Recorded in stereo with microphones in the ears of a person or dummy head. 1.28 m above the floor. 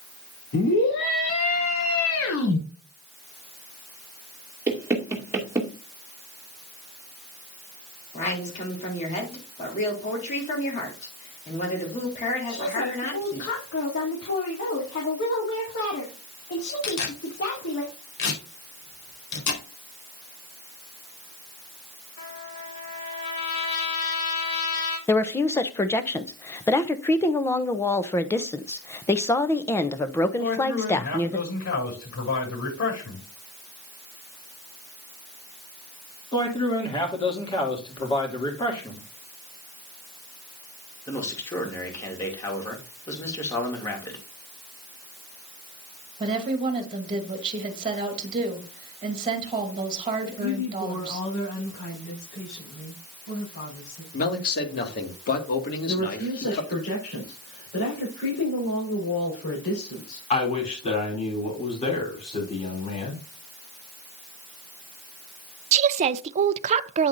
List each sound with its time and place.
0.5 s a scream: 60° left (ahead or behind), 3 m; by 2.6 s 70° left (ahead or behind), 3 m
4.7 s knocking: 15° right (ahead or behind), 2 m
8.1 s a woman speaking: 35° left (ahead or behind), 3.5 m
12.5 s a woman speaking: 60° left (ahead or behind), 2.5 m
16.8 s tearing paper: 70° left (ahead or behind), 4.5 m
22.2 s a trumpet: 60° left (ahead or behind), 2.5 m
25.1 s a woman speaking: 15° left (ahead or behind), 0.7 m
30.4 s a man speaking: 80° left, 7.5 m
36.3 s a man speaking: 30° left (ahead or behind), 2.5 m
41.1 s a man speaking: 15° left (ahead or behind), 2.5 m
46.2 s a woman speaking: 30° right (ahead or behind), 2 m
50.2 s a woman speaking: 65° left (ahead or behind), 6 m
54.1 s a man speaking: 55° left (ahead or behind), 2 m
55.9 s a woman speaking: 80° left, 5 m
60.3 s a man speaking: 40° left (ahead or behind), 3.5 m
65.7 s a woman speaking: 40° right (ahead or behind), 0.6 m